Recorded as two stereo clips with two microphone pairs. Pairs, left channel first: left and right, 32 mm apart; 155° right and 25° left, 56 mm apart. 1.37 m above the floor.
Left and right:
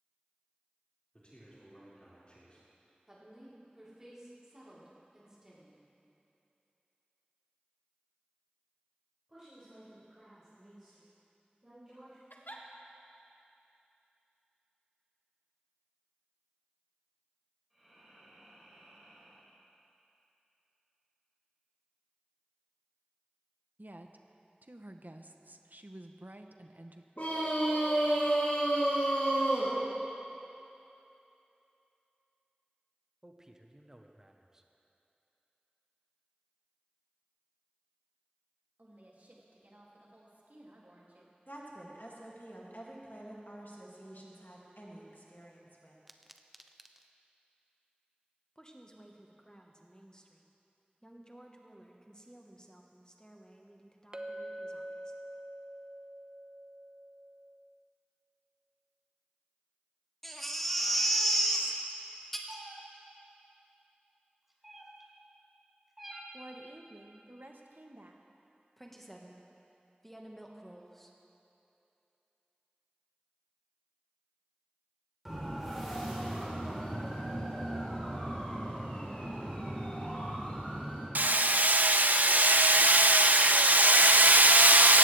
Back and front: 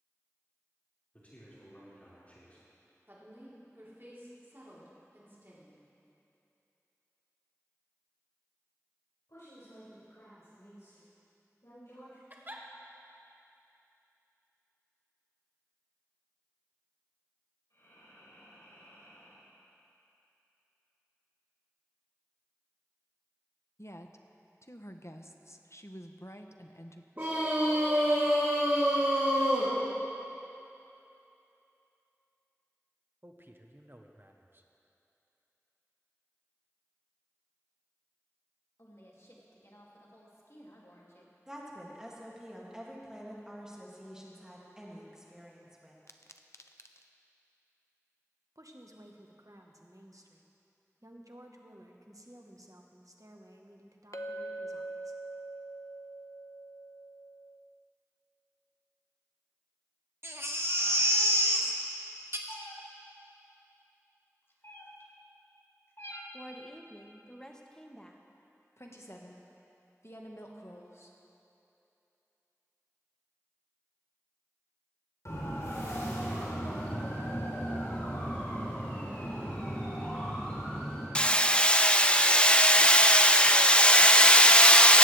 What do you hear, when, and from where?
1.1 s a man speaking: 145° left, 5 m
3.1 s a woman speaking: 20° right, 3.5 m
9.3 s a woman speaking: 160° right, 5.5 m
12.3 s a giggle: 80° left, 1.1 m
17.7 s breathing: 175° right, 5 m
23.8 s a woman speaking: 120° right, 0.8 m
27.2 s a scream: 75° left, 3 m
33.2 s a man speaking: 20° right, 1.0 m
38.8 s a woman speaking: 120° right, 2.5 m
41.5 s a woman speaking: 105° left, 2.5 m
46.1 s a pop: straight behind, 0.6 m
48.5 s a woman speaking: 25° left, 1.2 m
54.1 s a clink: 155° right, 0.7 m
60.2 s a baby crying: 10° left, 1.0 m
62.5 s a cat meowing: 175° right, 1.8 m
66.3 s a woman speaking: 75° right, 1.2 m
68.8 s a woman speaking: 170° left, 1.5 m
75.2 s a siren: 170° right, 3.5 m; by 81.0 s 130° left, 5 m
81.2 s hammering: 85° right, 0.5 m